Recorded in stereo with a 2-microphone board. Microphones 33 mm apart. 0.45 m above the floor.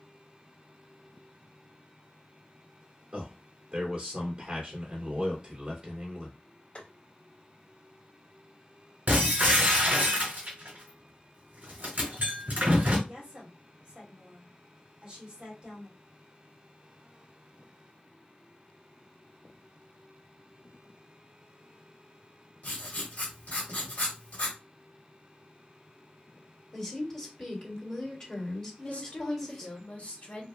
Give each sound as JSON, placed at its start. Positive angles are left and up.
{"t": 3.1, "sound": "a man speaking", "side_deg": -30, "distance_m": 1.9}
{"t": 6.8, "sound": "tapping", "side_deg": 30, "distance_m": 1.3}
{"t": 9.1, "sound": "breaking glass", "side_deg": -55, "distance_m": 2.5}
{"t": 13.1, "sound": "a woman speaking", "side_deg": -40, "distance_m": 1.9}
{"t": 22.6, "sound": "writing", "side_deg": 50, "distance_m": 1.6}
{"t": 26.7, "sound": "a woman speaking", "side_deg": 20, "distance_m": 1.7}
{"t": 28.8, "sound": "a woman speaking", "side_deg": 40, "distance_m": 1.0}